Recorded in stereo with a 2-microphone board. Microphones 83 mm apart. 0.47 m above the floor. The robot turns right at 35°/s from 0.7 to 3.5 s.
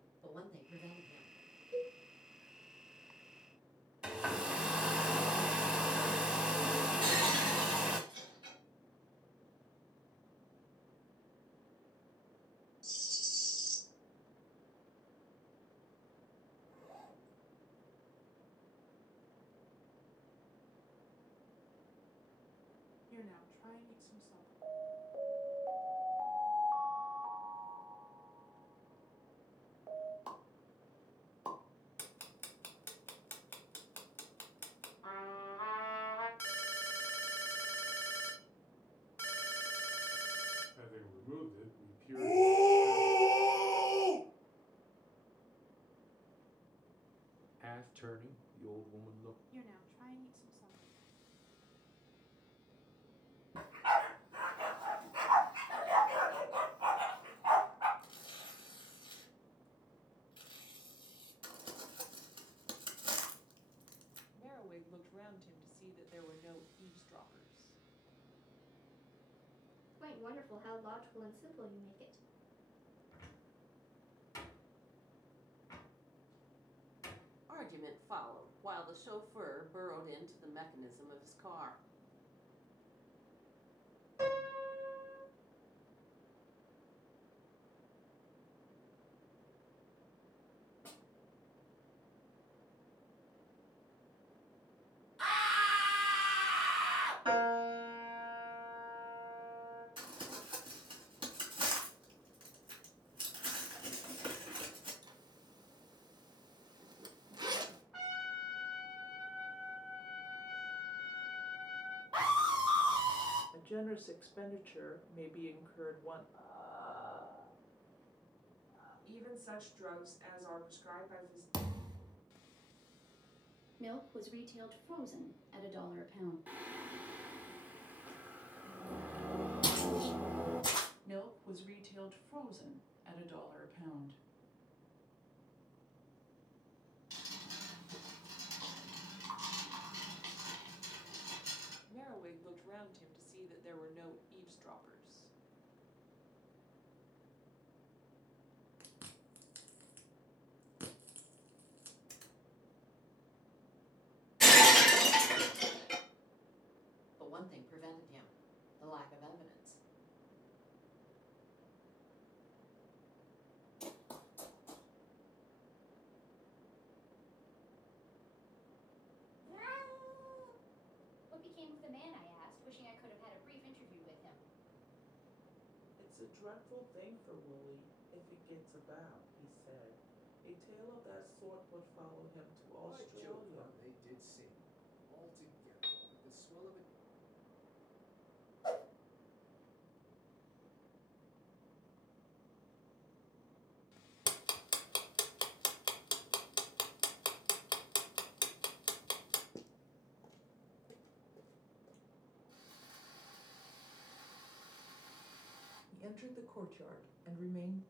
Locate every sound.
0.2 s a woman speaking: 15° left (ahead or behind), 1.8 m; by 1.3 s 35° left (ahead or behind), 1.8 m
1.7 s a cowbell: 55° right (ahead or behind), 2 m; by 1.9 s 65° right (ahead or behind), 2 m
4.0 s a hair dryer: 10° right (ahead or behind), 0.6 m
7.0 s breaking glass: 75° right (ahead or behind), 2.5 m
12.8 s a rattle: centre (ahead or behind), 2.5 m
16.6 s a zipper: centre (ahead or behind), 2.5 m
23.1 s a woman speaking: 30° left (ahead or behind), 1.9 m
24.6 s an alarm: 35° right (ahead or behind), 0.8 m
30.3 s a pop: 15° right (ahead or behind), 1.0 m
32.0 s ticking: 25° left (ahead or behind), 0.8 m
35.0 s a trumpet: 60° left (ahead or behind), 1.3 m
36.4 s a ringtone: 25° left (ahead or behind), 0.7 m
40.8 s a man speaking: 25° right (ahead or behind), 1.3 m
42.1 s a scream: 40° left (ahead or behind), 1.0 m
47.6 s a man speaking: 15° right (ahead or behind), 0.8 m
49.5 s a woman speaking: 10° right (ahead or behind), 0.9 m
53.5 s a dog barking: 85° right, 1.5 m
58.0 s tearing paper: 75° left (ahead or behind), 0.9 m
61.4 s crumpling: 80° right, 0.7 m
64.3 s a woman speaking: 10° left (ahead or behind), 0.8 m
70.0 s a woman speaking: 25° right (ahead or behind), 1.9 m
73.1 s a cupboard door: 40° left (ahead or behind), 1.8 m
77.5 s a woman speaking: 40° right (ahead or behind), 1.0 m
84.2 s a piano: 35° right (ahead or behind), 2 m
90.8 s a snare drum: 25° left (ahead or behind), 1.2 m
95.2 s a scream: centre (ahead or behind), 1.5 m
97.2 s a piano: 80° right, 2.5 m
100.0 s crumpling: 70° right (ahead or behind), 2.5 m
105.0 s a zipper: 55° right (ahead or behind), 0.6 m
107.9 s a trumpet: centre (ahead or behind), 1.8 m
112.1 s a scream: 70° right (ahead or behind), 2.5 m
113.5 s a woman speaking: 20° left (ahead or behind), 0.7 m
116.3 s breathing: 30° left (ahead or behind), 1.2 m
119.0 s a woman speaking: 65° right (ahead or behind), 3 m
121.5 s a thud: 60° right (ahead or behind), 0.6 m
123.8 s a woman speaking: 45° right (ahead or behind), 1.5 m
126.5 s singing: 20° right (ahead or behind), 0.5 m
129.6 s footsteps: 65° left (ahead or behind), 0.9 m; by 130.9 s 60° left (ahead or behind), 1.7 m
131.1 s a woman speaking: 25° right (ahead or behind), 1.6 m
137.1 s dripping: 45° right (ahead or behind), 2 m
141.9 s a woman speaking: 5° left (ahead or behind), 1.1 m
148.8 s chewing: 25° right (ahead or behind), 0.9 m
152.1 s a finger snap: 5° left (ahead or behind), 2.5 m
154.4 s breaking glass: 5° left (ahead or behind), 0.8 m
157.2 s a woman speaking: 10° left (ahead or behind), 1.9 m
163.8 s running footsteps: 10° left (ahead or behind), 0.5 m; by 164.9 s 30° left (ahead or behind), 1.6 m
169.4 s a cat meowing: 80° right, 1.4 m
171.3 s a woman speaking: 5° left (ahead or behind), 2.5 m
176.0 s a woman speaking: 45° right (ahead or behind), 2.0 m
182.9 s a man speaking: 30° right (ahead or behind), 1.2 m
185.8 s a piano: 30° right (ahead or behind), 0.9 m
188.6 s a whoosh: 60° left (ahead or behind), 1.2 m
194.3 s ticking: 65° left (ahead or behind), 0.5 m
199.6 s footsteps: 40° left (ahead or behind), 0.5 m; by 202.0 s 30° left (ahead or behind), 1.5 m
202.5 s sawing: 60° right (ahead or behind), 2 m
205.9 s a woman speaking: 40° right (ahead or behind), 1.6 m